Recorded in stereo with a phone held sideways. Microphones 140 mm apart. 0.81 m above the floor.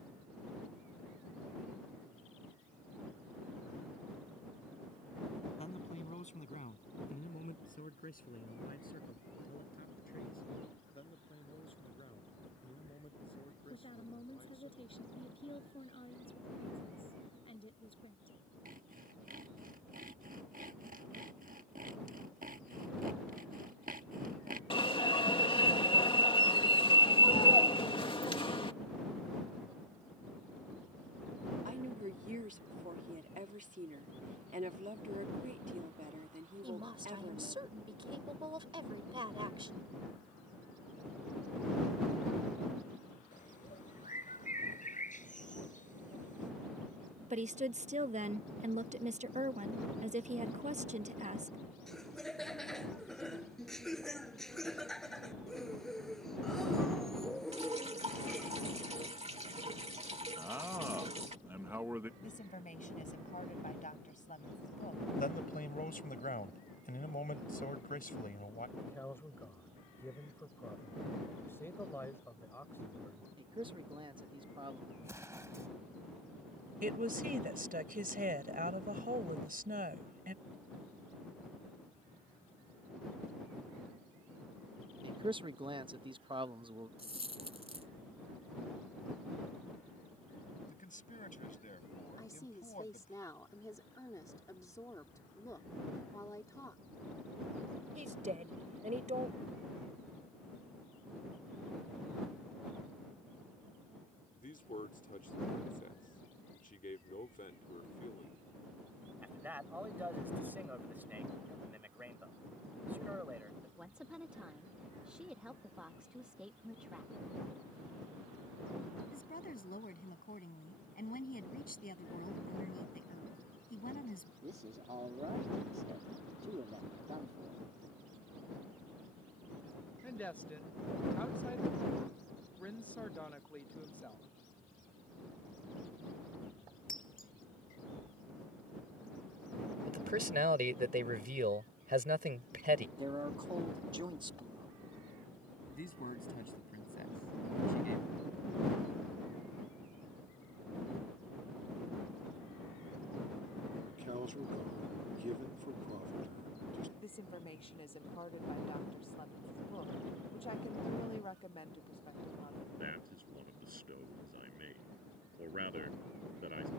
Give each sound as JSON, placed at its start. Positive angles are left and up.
{"t": 5.6, "sound": "a man speaking", "side_deg": 45}
{"t": 10.9, "sound": "a man speaking", "side_deg": 40}
{"t": 13.7, "sound": "a woman speaking", "side_deg": 40}
{"t": 18.6, "sound": "sawing", "side_deg": -75}
{"t": 24.7, "sound": "an alarm", "side_deg": 35}
{"t": 31.6, "sound": "a woman speaking", "side_deg": -60}
{"t": 36.6, "sound": "a woman speaking", "side_deg": -35}
{"t": 43.3, "sound": "a bird", "side_deg": 60}
{"t": 47.3, "sound": "a woman speaking", "side_deg": -55}
{"t": 51.9, "sound": "laughter", "side_deg": 0}
{"t": 57.5, "sound": "dripping", "side_deg": -45}
{"t": 60.4, "sound": "a man speaking", "side_deg": -15}
{"t": 62.2, "sound": "a woman speaking", "side_deg": 60}
{"t": 65.2, "sound": "a man speaking", "side_deg": 80}
{"t": 68.8, "sound": "a man speaking", "side_deg": 15}
{"t": 73.4, "sound": "a man speaking", "side_deg": -35}
{"t": 75.0, "sound": "an explosion", "side_deg": -20}
{"t": 76.8, "sound": "a woman speaking", "side_deg": -80}
{"t": 85.0, "sound": "a man speaking", "side_deg": -35}
{"t": 87.0, "sound": "a dropped coin", "side_deg": -45}
{"t": 90.7, "sound": "a man speaking", "side_deg": 65}
{"t": 92.2, "sound": "a woman speaking", "side_deg": 25}
{"t": 98.0, "sound": "a woman speaking", "side_deg": -55}
{"t": 104.4, "sound": "a man speaking", "side_deg": 65}
{"t": 109.2, "sound": "a man speaking", "side_deg": -10}
{"t": 113.8, "sound": "a woman speaking", "side_deg": -10}
{"t": 119.1, "sound": "a woman speaking", "side_deg": 85}
{"t": 124.4, "sound": "a man speaking", "side_deg": -50}
{"t": 130.0, "sound": "a woman speaking", "side_deg": 10}
{"t": 136.9, "sound": "breaking glass", "side_deg": 75}
{"t": 139.9, "sound": "a man speaking", "side_deg": -80}
{"t": 143.0, "sound": "a man speaking", "side_deg": -30}
{"t": 145.7, "sound": "a man speaking", "side_deg": 80}
{"t": 153.9, "sound": "a man speaking", "side_deg": -60}
{"t": 157.0, "sound": "a woman speaking", "side_deg": 40}
{"t": 162.8, "sound": "a man speaking", "side_deg": -80}